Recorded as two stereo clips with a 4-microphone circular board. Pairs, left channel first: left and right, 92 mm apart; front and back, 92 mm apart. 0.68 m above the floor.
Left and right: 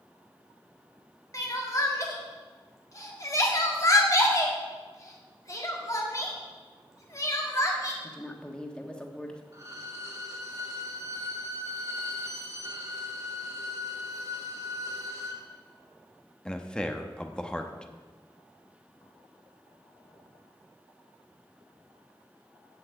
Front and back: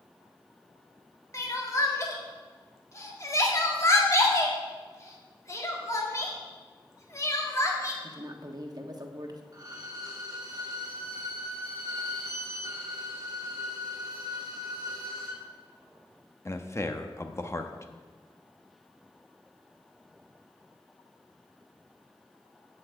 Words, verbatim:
They don't love me. They don't love me. They don't love me. They don't love me. I do not believe there was a word of an affair of the heart.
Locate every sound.
1.3 s crying: 45° left, 1.6 m
8.0 s a woman speaking: 165° left, 1.3 m
9.5 s a violin: 135° right, 1.8 m
16.4 s a man speaking: 20° left, 0.8 m